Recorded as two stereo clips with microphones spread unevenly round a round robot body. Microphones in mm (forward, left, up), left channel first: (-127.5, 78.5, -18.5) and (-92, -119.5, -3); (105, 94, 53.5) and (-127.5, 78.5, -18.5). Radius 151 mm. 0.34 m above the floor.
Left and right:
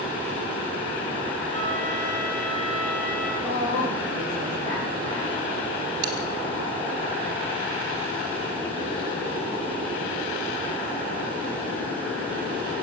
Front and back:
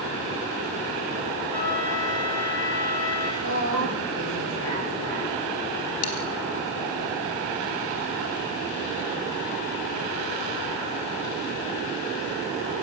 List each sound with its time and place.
1.5 s a trumpet: 15° left, 2.5 m
3.4 s a woman speaking: 10° left, 7.5 m
6.0 s a dropped coin: 20° right, 0.9 m